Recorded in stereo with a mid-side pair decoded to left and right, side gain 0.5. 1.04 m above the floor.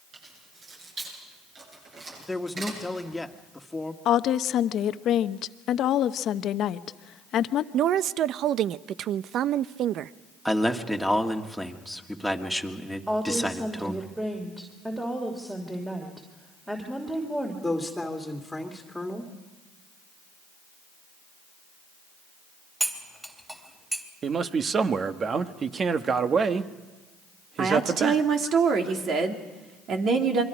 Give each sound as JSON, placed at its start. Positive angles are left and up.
{"t": 0.1, "sound": "keys jangling", "azimuth_deg": -55, "distance_m": 10.0}
{"t": 2.2, "sound": "a man speaking", "azimuth_deg": 10, "distance_m": 1.8}
{"t": 4.0, "sound": "a woman speaking", "azimuth_deg": 65, "distance_m": 0.8}
{"t": 7.7, "sound": "a woman speaking", "azimuth_deg": -65, "distance_m": 0.6}
{"t": 10.4, "sound": "a man speaking", "azimuth_deg": 0, "distance_m": 2.0}
{"t": 13.1, "sound": "a woman speaking", "azimuth_deg": -10, "distance_m": 3.0}
{"t": 17.6, "sound": "a man speaking", "azimuth_deg": 5, "distance_m": 2.5}
{"t": 22.8, "sound": "cutlery clinking", "azimuth_deg": -15, "distance_m": 3.0}
{"t": 24.2, "sound": "a man speaking", "azimuth_deg": -40, "distance_m": 1.3}
{"t": 27.6, "sound": "a woman speaking", "azimuth_deg": -60, "distance_m": 3.0}